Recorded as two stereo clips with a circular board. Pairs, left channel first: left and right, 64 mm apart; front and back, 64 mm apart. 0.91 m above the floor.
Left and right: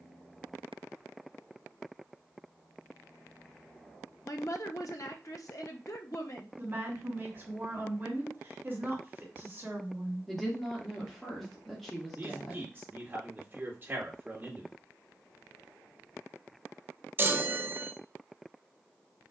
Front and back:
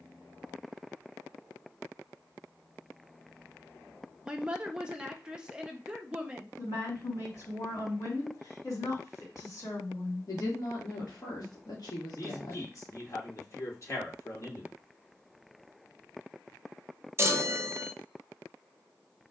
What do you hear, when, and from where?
4.2 s a woman speaking: 105° left, 0.9 m
6.6 s a woman speaking: 30° right, 3 m
10.3 s a woman speaking: 5° left, 1.8 m
12.2 s a man speaking: 35° right, 2.5 m
17.2 s a chime: 140° right, 0.5 m